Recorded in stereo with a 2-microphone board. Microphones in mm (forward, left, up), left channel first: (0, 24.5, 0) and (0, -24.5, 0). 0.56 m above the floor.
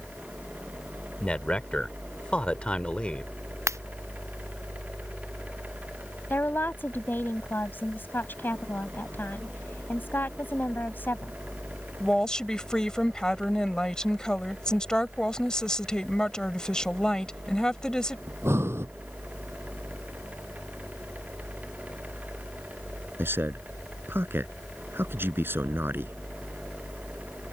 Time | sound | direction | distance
1.2 | a man speaking | 20° left (ahead or behind) | ?
3.7 | a pop | 85° right | ?
6.3 | a woman speaking | 45° left (ahead or behind) | ?
12.0 | a woman speaking | 15° left (ahead or behind) | ?
18.3 | breathing | 60° right (ahead or behind) | ?
23.2 | a man speaking | 50° right (ahead or behind) | ?